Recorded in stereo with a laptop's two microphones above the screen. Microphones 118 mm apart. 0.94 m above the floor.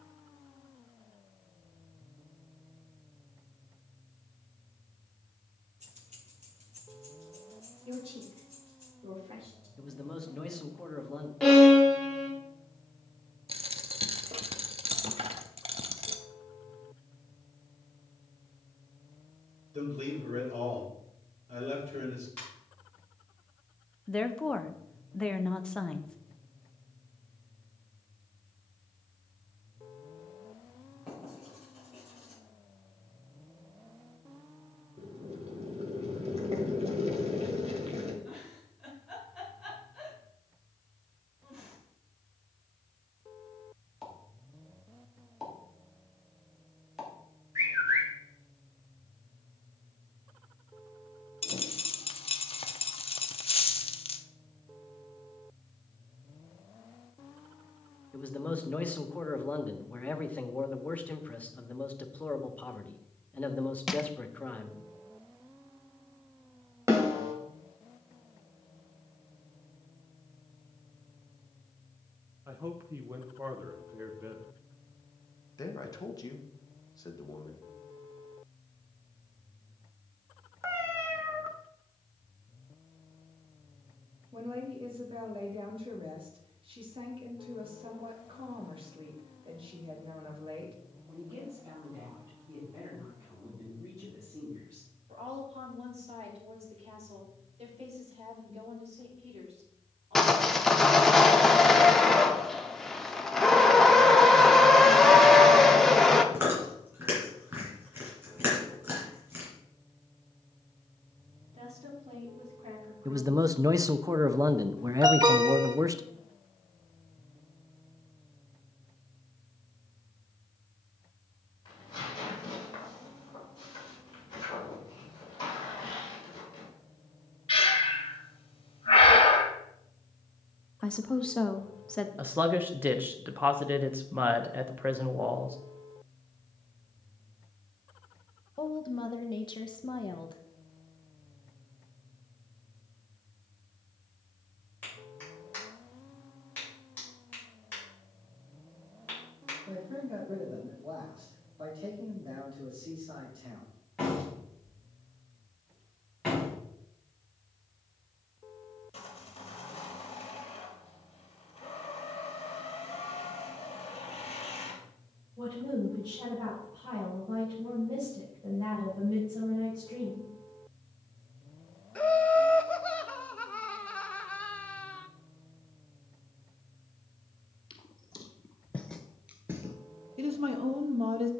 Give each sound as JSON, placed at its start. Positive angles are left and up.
{"t": 5.8, "sound": "keys jangling", "side_deg": -75, "distance_m": 1.6}
{"t": 7.8, "sound": "a woman speaking", "side_deg": -60, "distance_m": 3.5}
{"t": 9.8, "sound": "a man speaking", "side_deg": 5, "distance_m": 1.0}
{"t": 11.4, "sound": "a violin", "side_deg": 5, "distance_m": 2.0}
{"t": 13.5, "sound": "a dropped coin", "side_deg": -60, "distance_m": 0.5}
{"t": 19.7, "sound": "a man speaking", "side_deg": -70, "distance_m": 4.0}
{"t": 22.4, "sound": "a ringtone", "side_deg": 10, "distance_m": 5.5}
{"t": 24.1, "sound": "a woman speaking", "side_deg": 10, "distance_m": 0.6}
{"t": 31.1, "sound": "writing", "side_deg": 0, "distance_m": 5.5}
{"t": 35.0, "sound": "boiling", "side_deg": -65, "distance_m": 1.3}
{"t": 38.2, "sound": "a giggle", "side_deg": -5, "distance_m": 2.5}
{"t": 44.0, "sound": "a pop", "side_deg": -5, "distance_m": 2.0}
{"t": 47.5, "sound": "a bird", "side_deg": -30, "distance_m": 2.0}
{"t": 51.4, "sound": "a dropped coin", "side_deg": 55, "distance_m": 0.5}
{"t": 58.1, "sound": "a man speaking", "side_deg": 15, "distance_m": 1.2}
{"t": 63.9, "sound": "crushing", "side_deg": -5, "distance_m": 0.6}
{"t": 66.9, "sound": "a snare drum", "side_deg": -25, "distance_m": 1.7}
{"t": 72.5, "sound": "a man speaking", "side_deg": -20, "distance_m": 0.8}
{"t": 75.6, "sound": "a man speaking", "side_deg": 30, "distance_m": 1.2}
{"t": 80.6, "sound": "a cat meowing", "side_deg": -25, "distance_m": 1.5}
{"t": 84.3, "sound": "a woman speaking", "side_deg": -50, "distance_m": 2.0}
{"t": 91.0, "sound": "a woman speaking", "side_deg": -30, "distance_m": 5.0}
{"t": 95.1, "sound": "a woman speaking", "side_deg": -60, "distance_m": 4.0}
{"t": 100.2, "sound": "sawing", "side_deg": 5, "distance_m": 0.6}
{"t": 106.3, "sound": "chewing", "side_deg": -20, "distance_m": 2.5}
{"t": 111.5, "sound": "a woman speaking", "side_deg": -65, "distance_m": 2.5}
{"t": 113.0, "sound": "a man speaking", "side_deg": -30, "distance_m": 0.5}
{"t": 115.0, "sound": "an alarm", "side_deg": -35, "distance_m": 0.7}
{"t": 121.7, "sound": "tearing paper", "side_deg": 40, "distance_m": 2.5}
{"t": 127.5, "sound": "breathing", "side_deg": 55, "distance_m": 1.2}
{"t": 130.8, "sound": "a woman speaking", "side_deg": 10, "distance_m": 0.9}
{"t": 132.2, "sound": "a man speaking", "side_deg": -20, "distance_m": 0.7}
{"t": 138.6, "sound": "a woman speaking", "side_deg": 40, "distance_m": 0.8}
{"t": 144.8, "sound": "a clap", "side_deg": 15, "distance_m": 4.0}
{"t": 149.7, "sound": "a man speaking", "side_deg": -45, "distance_m": 2.5}
{"t": 154.0, "sound": "a door slam", "side_deg": 5, "distance_m": 5.5}
{"t": 158.9, "sound": "sawing", "side_deg": 60, "distance_m": 1.5}
{"t": 165.4, "sound": "a woman speaking", "side_deg": -40, "distance_m": 4.0}
{"t": 171.9, "sound": "laughter", "side_deg": 10, "distance_m": 0.8}
{"t": 177.7, "sound": "footsteps", "side_deg": 45, "distance_m": 1.3}
{"t": 180.2, "sound": "a woman speaking", "side_deg": -60, "distance_m": 1.1}